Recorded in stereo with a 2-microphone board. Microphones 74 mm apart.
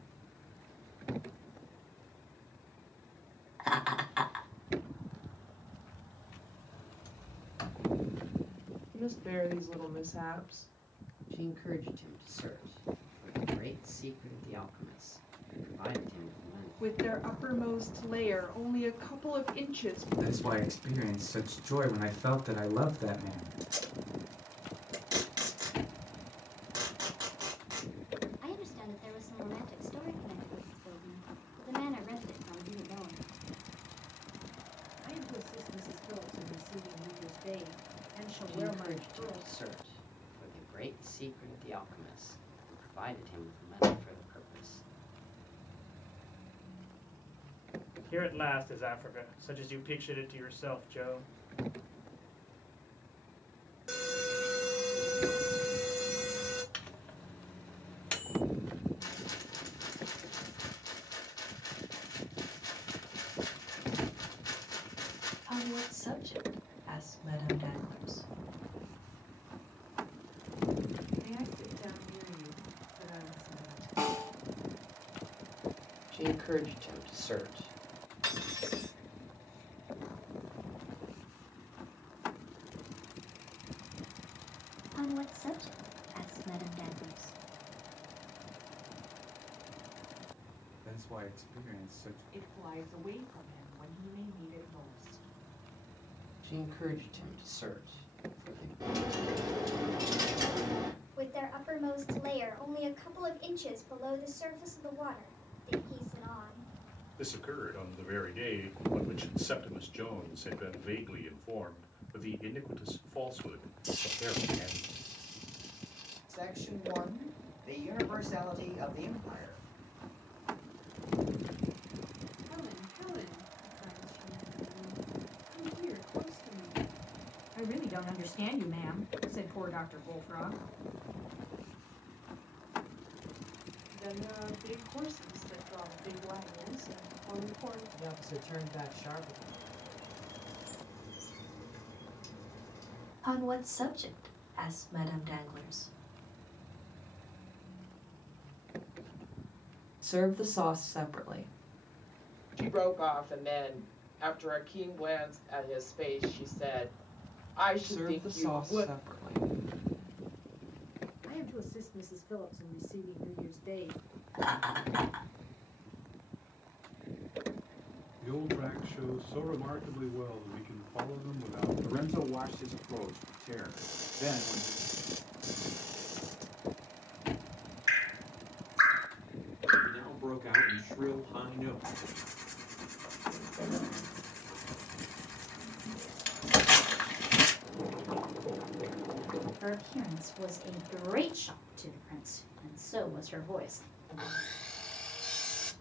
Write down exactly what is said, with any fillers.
Just bear these little mishaps. She encouraged him to search for the great secret of the alchemists and provided him with, with their uppermost layer only a couple of inches. That is why I experienced such joy when I felt that I loved that man. I understand that there was some romantic story connected with this building, but the man I rented it from didn't know it. I am to assist Missus Phillips in receiving Reader's Bay, and shall she wear my pearls. Search for the great secret of the alchemists and provided him with money for the purpose. Here at last is Africa, such as you pictured it to yourself, Joe. On what subject? Asked Madame Danglars. May I sit down near you, said Alexander. She encouraged him to search. On what subject? Asked Madame Danglars. That is why I experienced such... It flies away from him when he may need it most. She encouraged him to search for the... With their uppermost layer only a couple of inches below the surface of the water, they hasten on. This occurred on the very day on which Septimus Jones had been vaguely informed of the iniquitous falsehood of Baron Hanley. Section one. The Universality of the Empire. Helen, Helen, he cried as she entered the room. Come here, close to me. I really don't understand you, ma'am, said poor Doctor Bullfrog. Then there are big horses that draw big wagons and pulling corn. The officer turned back sharply. On what subject? Asked Madame Danglars. Serve the sauce separately. She broke off, and then, after a keen glance at his face, she said, I should Serve think the you sauce would... separately. I am to assist Missus Phillips in receiving New Year's Day. The old tracks show so remarkably well that we can follow them without... Lorenzo watched his approach with terror. Then, when he now broke out in shrill high notes. Her appearance was a great shock to the prince, and so was her voice.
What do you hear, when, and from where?
3.6 s laughter: 15° right (ahead or behind), 0.7 m
6.7 s a sliding door: 75° left (ahead or behind), 0.9 m
8.9 s a woman speaking: 30° right (ahead or behind), 1.1 m
11.3 s a man speaking: 45° right (ahead or behind), 1.7 m
16.8 s a woman speaking: 20° left (ahead or behind), 1.0 m
20.2 s a man speaking: 65° right (ahead or behind), 2 m
23.6 s tape being pulled: 75° right (ahead or behind), 1.3 m
28.4 s a woman speaking: 5° left (ahead or behind), 1.1 m
35.0 s a woman speaking: 15° right (ahead or behind), 1.0 m
38.5 s a man speaking: 15° left (ahead or behind), 0.8 m
43.8 s a door slam: 45° left (ahead or behind), 0.6 m
48.1 s a man speaking: 25° left (ahead or behind), 0.7 m
53.9 s an alarm: 10° right (ahead or behind), 0.9 m
56.7 s a microwave: 15° left (ahead or behind), 0.5 m
59.0 s a rattle: 60° left (ahead or behind), 0.7 m
65.5 s a woman speaking: 55° right (ahead or behind), 2 m
71.2 s a woman speaking: 35° right (ahead or behind), 1.5 m
74.0 s a snare drum: 50° right (ahead or behind), 1.0 m
76.1 s a man speaking: 5° right (ahead or behind), 1.8 m
78.2 s cutlery clinking: 60° right (ahead or behind), 1.4 m
84.9 s a woman speaking: 20° left (ahead or behind), 0.7 m
90.8 s a man speaking: 40° right (ahead or behind), 1.0 m
92.3 s a woman speaking: 50° right (ahead or behind), 1.7 m
96.4 s a man speaking: 60° right (ahead or behind), 2 m
98.8 s a dropped coin: 70° right (ahead or behind), 1.2 m
101.2 s a woman speaking: 50° right (ahead or behind), 2 m
107.2 s a man speaking: 10° right (ahead or behind), 1.5 m
113.8 s frying: 5° right (ahead or behind), 1.2 m
116.3 s a man speaking: 50° right (ahead or behind), 2 m
122.5 s a woman speaking: 50° right (ahead or behind), 1.1 m
127.5 s a woman speaking: 30° left (ahead or behind), 0.9 m
133.9 s a woman speaking: 35° right (ahead or behind), 1.5 m
137.9 s a woman speaking: 55° left (ahead or behind), 1.3 m
139.4 s a squeak: 45° left (ahead or behind), 0.8 m
143.2 s a woman speaking: 55° right (ahead or behind), 1.7 m
150.0 s a woman speaking: 20° right (ahead or behind), 0.9 m
152.6 s a woman speaking: 5° left (ahead or behind), 1.5 m
157.8 s a woman speaking: 15° right (ahead or behind), 0.8 m
161.3 s a woman speaking: 35° left (ahead or behind), 1.2 m
164.3 s laughter: 40° right (ahead or behind), 1.3 m
168.2 s a man speaking: 20° right (ahead or behind), 0.9 m
171.8 s a man speaking: 25° right (ahead or behind), 1.1 m
173.7 s crushing: 35° right (ahead or behind), 1.0 m
177.9 s dripping: 65° right (ahead or behind), 2 m
179.8 s a man speaking: 50° right (ahead or behind), 1.8 m
181.8 s tearing paper: 15° left (ahead or behind), 1.5 m
187.6 s boiling: 20° right (ahead or behind), 1.0 m
189.6 s a woman speaking: 35° right (ahead or behind), 1.0 m
194.1 s sawing: 15° left (ahead or behind), 0.5 m